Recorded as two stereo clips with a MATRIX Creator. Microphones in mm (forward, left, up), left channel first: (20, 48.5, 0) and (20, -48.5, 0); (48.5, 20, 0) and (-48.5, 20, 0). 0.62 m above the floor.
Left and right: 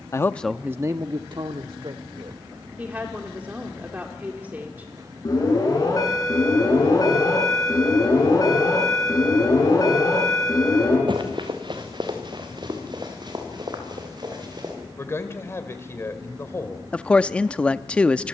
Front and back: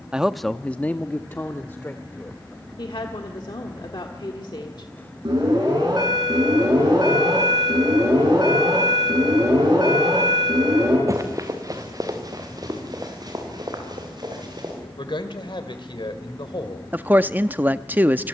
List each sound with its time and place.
0.1 s a man speaking: 105° left, 0.6 m; by 2.4 s 65° right, 2.0 m
2.8 s a woman speaking: 20° right, 1.5 m
5.2 s an alarm: 140° left, 8.5 m
11.1 s running footsteps: 125° right, 3 m; by 14.7 s 135° right, 7 m
15.0 s a man speaking: 30° left, 2.5 m
16.9 s a man speaking: 145° left, 0.6 m